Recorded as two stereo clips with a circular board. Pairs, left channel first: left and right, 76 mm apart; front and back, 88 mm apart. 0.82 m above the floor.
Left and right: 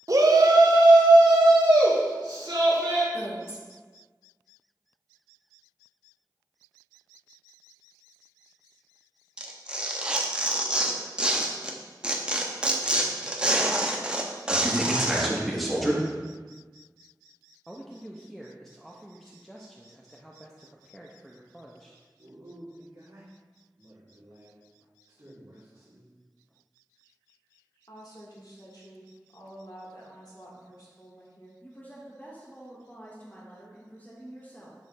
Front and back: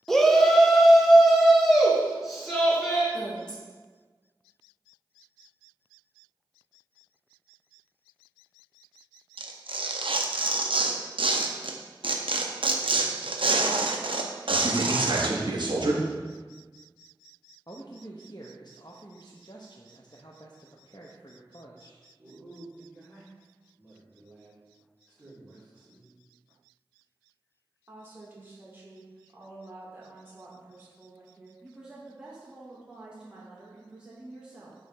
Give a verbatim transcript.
All we can do here is to offer you suggestions as to how best to prepare it for your plunge. Ooh, big guy, muttered the lad, stirring restlessly. Ah, certes, said she, all allowed that Lancelot and Percival right here. You present the best of all replies to my letter in presenting yourself.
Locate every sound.
0.1 s a shout: 85° right, 0.6 m; by 3.0 s 90° right, 2.5 m
3.1 s a woman speaking: 35° left, 1.6 m
9.4 s tearing paper: 165° right, 0.6 m
14.5 s a man speaking: straight behind, 1.2 m
17.7 s a man speaking: 5° left, 0.5 m
22.2 s a man speaking: 100° right, 2.5 m
27.9 s a woman speaking: 115° left, 1.8 m
31.6 s a woman speaking: 115° left, 1.0 m